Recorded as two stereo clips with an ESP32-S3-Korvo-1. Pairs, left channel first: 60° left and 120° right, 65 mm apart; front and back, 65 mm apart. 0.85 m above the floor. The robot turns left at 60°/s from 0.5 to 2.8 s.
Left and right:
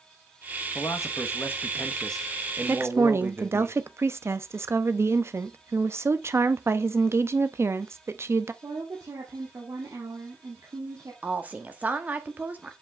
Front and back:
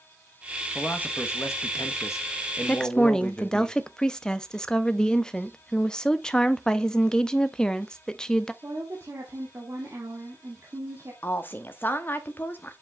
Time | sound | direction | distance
0.8 | a man speaking | 65° left | 1.3 m
2.7 | a woman speaking | 70° right | 0.6 m
8.6 | a woman speaking | 140° right | 1.9 m
11.2 | a woman speaking | 55° right | 1.2 m